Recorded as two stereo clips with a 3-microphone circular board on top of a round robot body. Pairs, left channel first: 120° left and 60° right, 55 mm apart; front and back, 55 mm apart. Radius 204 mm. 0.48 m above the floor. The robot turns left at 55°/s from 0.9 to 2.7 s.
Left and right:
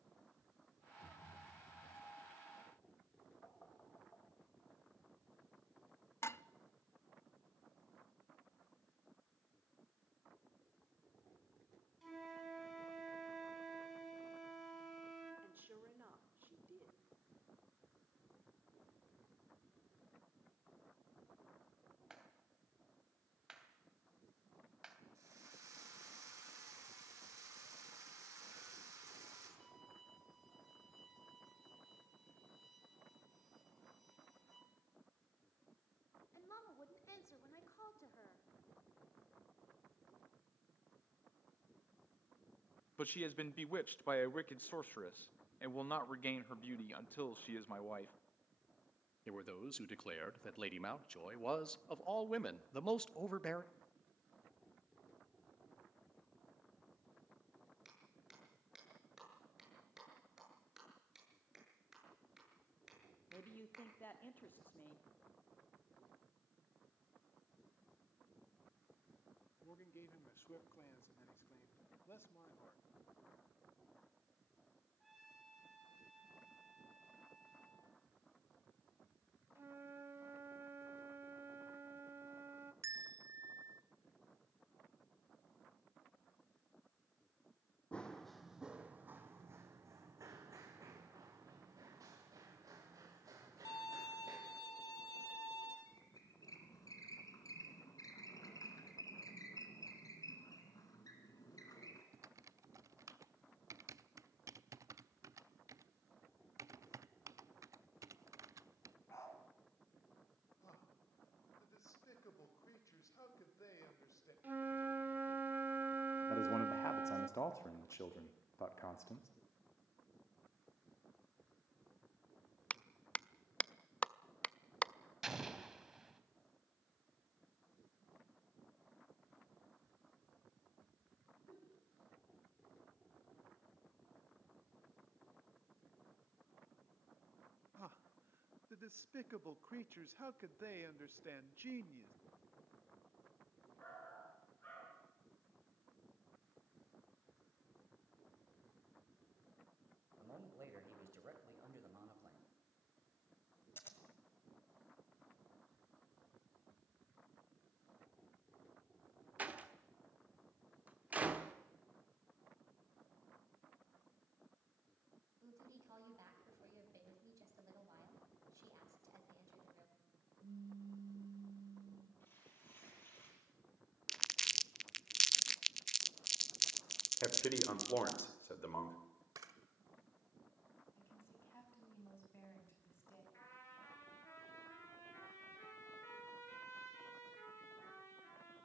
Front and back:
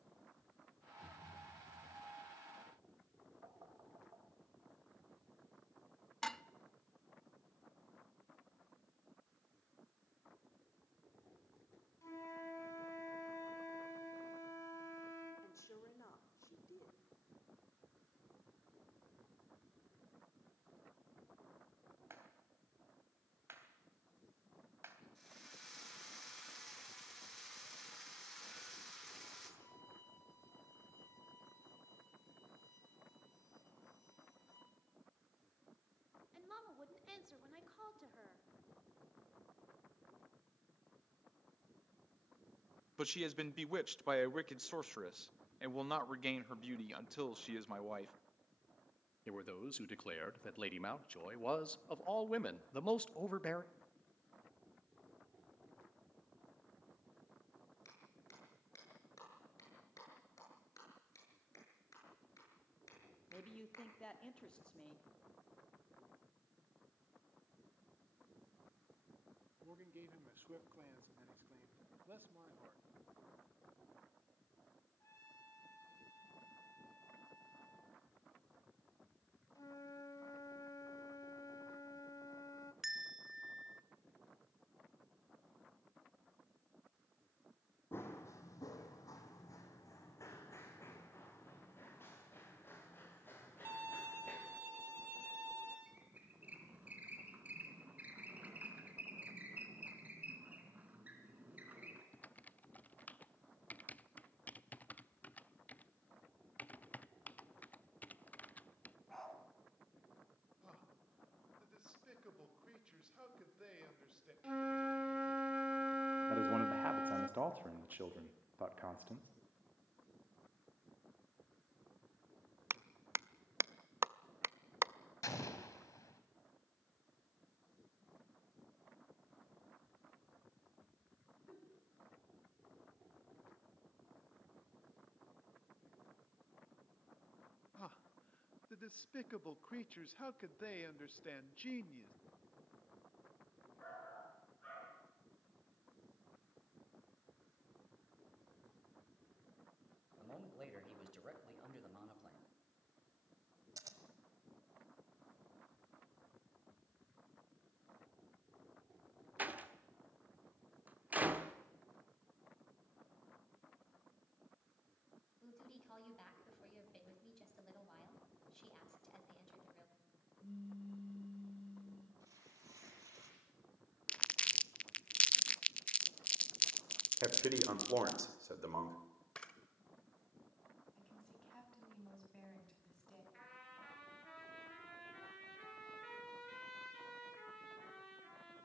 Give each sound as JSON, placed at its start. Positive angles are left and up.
{"t": 1.0, "sound": "a thud", "azimuth_deg": -60, "distance_m": 2.5}
{"t": 3.4, "sound": "knocking", "azimuth_deg": 180, "distance_m": 2.5}
{"t": 6.2, "sound": "dishes clattering", "azimuth_deg": 80, "distance_m": 0.6}
{"t": 12.0, "sound": "a flute", "azimuth_deg": 30, "distance_m": 5.0}
{"t": 15.4, "sound": "a woman speaking", "azimuth_deg": -10, "distance_m": 3.0}
{"t": 22.1, "sound": "a clap", "azimuth_deg": -140, "distance_m": 3.0}
{"t": 25.1, "sound": "a drill", "azimuth_deg": -85, "distance_m": 8.0}
{"t": 29.6, "sound": "a violin", "azimuth_deg": 30, "distance_m": 4.0}
{"t": 36.3, "sound": "a woman speaking", "azimuth_deg": 95, "distance_m": 2.0}
{"t": 43.0, "sound": "a man speaking", "azimuth_deg": 105, "distance_m": 0.8}
{"t": 49.3, "sound": "a man speaking", "azimuth_deg": 55, "distance_m": 0.9}
{"t": 57.9, "sound": "a clap", "azimuth_deg": 20, "distance_m": 8.5}
{"t": 63.3, "sound": "a man speaking", "azimuth_deg": 70, "distance_m": 1.5}
{"t": 69.6, "sound": "a man speaking", "azimuth_deg": 140, "distance_m": 1.3}
{"t": 75.0, "sound": "a trumpet", "azimuth_deg": 25, "distance_m": 7.5}
{"t": 79.5, "sound": "a flute", "azimuth_deg": -10, "distance_m": 0.6}
{"t": 82.8, "sound": "a bell", "azimuth_deg": -95, "distance_m": 0.8}
{"t": 87.9, "sound": "running footsteps", "azimuth_deg": 50, "distance_m": 1.7}
{"t": 93.7, "sound": "a violin", "azimuth_deg": 135, "distance_m": 3.5}
{"t": 95.9, "sound": "a squeak", "azimuth_deg": 115, "distance_m": 2.5}
{"t": 102.1, "sound": "typing on a keyboard", "azimuth_deg": -60, "distance_m": 0.7}
{"t": 109.1, "sound": "a dog barking", "azimuth_deg": 85, "distance_m": 3.5}
{"t": 110.6, "sound": "a man speaking", "azimuth_deg": 105, "distance_m": 3.5}
{"t": 114.4, "sound": "a flute", "azimuth_deg": -115, "distance_m": 1.5}
{"t": 116.3, "sound": "a man speaking", "azimuth_deg": 130, "distance_m": 1.5}
{"t": 122.7, "sound": "a clap", "azimuth_deg": 175, "distance_m": 0.6}
{"t": 125.2, "sound": "an explosion", "azimuth_deg": 20, "distance_m": 1.8}
{"t": 131.5, "sound": "a giggle", "azimuth_deg": 75, "distance_m": 10.0}
{"t": 137.8, "sound": "a man speaking", "azimuth_deg": -55, "distance_m": 0.8}
{"t": 143.8, "sound": "a shout", "azimuth_deg": 65, "distance_m": 7.5}
{"t": 150.2, "sound": "a man speaking", "azimuth_deg": -100, "distance_m": 3.5}
{"t": 153.8, "sound": "scissors", "azimuth_deg": 170, "distance_m": 1.6}
{"t": 159.4, "sound": "a door slam", "azimuth_deg": -125, "distance_m": 1.6}
{"t": 165.4, "sound": "a woman speaking", "azimuth_deg": -80, "distance_m": 4.0}
{"t": 170.4, "sound": "a pop", "azimuth_deg": -75, "distance_m": 1.1}
{"t": 172.2, "sound": "tearing paper", "azimuth_deg": 170, "distance_m": 9.5}
{"t": 174.1, "sound": "crumpling", "azimuth_deg": 45, "distance_m": 0.7}
{"t": 177.2, "sound": "a man speaking", "azimuth_deg": 165, "distance_m": 3.0}
{"t": 179.3, "sound": "a camera shutter", "azimuth_deg": -75, "distance_m": 1.2}
{"t": 180.9, "sound": "a woman speaking", "azimuth_deg": 75, "distance_m": 6.5}
{"t": 183.3, "sound": "a trumpet", "azimuth_deg": 85, "distance_m": 7.0}